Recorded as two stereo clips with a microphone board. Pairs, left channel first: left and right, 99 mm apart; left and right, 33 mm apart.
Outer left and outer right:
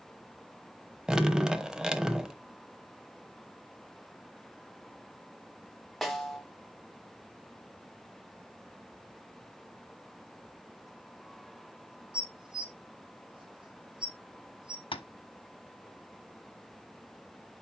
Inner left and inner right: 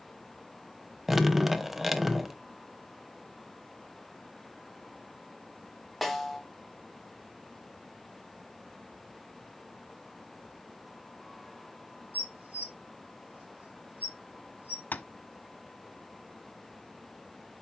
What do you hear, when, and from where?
1.1 s dripping: 5° right (ahead or behind), 0.9 m
6.0 s a snare drum: centre (ahead or behind), 2.0 m
12.1 s dishes clattering: 50° right (ahead or behind), 2.5 m
14.9 s tapping: 65° left (ahead or behind), 0.8 m